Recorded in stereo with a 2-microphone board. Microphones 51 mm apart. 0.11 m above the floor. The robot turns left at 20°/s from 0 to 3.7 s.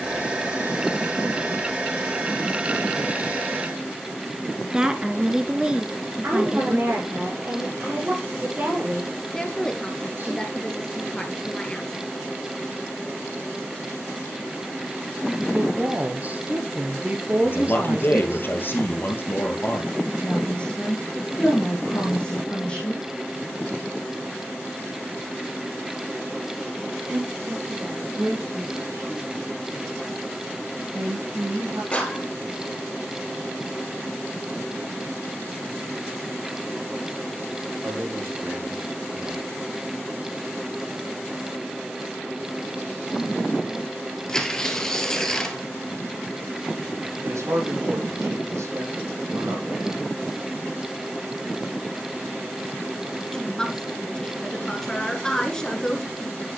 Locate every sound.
4.7 s a woman speaking: 15° right (ahead or behind), 1.1 m
6.2 s a woman speaking: 35° right (ahead or behind), 7 m
9.3 s a woman speaking: 15° left (ahead or behind), 1.5 m
15.5 s a woman speaking: 30° right (ahead or behind), 1.7 m
17.4 s a man speaking: 45° left (ahead or behind), 2.5 m
20.2 s a woman speaking: 20° left (ahead or behind), 4 m
27.1 s a woman speaking: 60° right (ahead or behind), 4.5 m
31.9 s a clap: 25° left (ahead or behind), 2.5 m
37.8 s a man speaking: 55° right (ahead or behind), 3.5 m
44.3 s tearing paper: 10° left (ahead or behind), 1.7 m
47.2 s a man speaking: 70° right (ahead or behind), 4 m
53.3 s a woman speaking: 15° left (ahead or behind), 1.6 m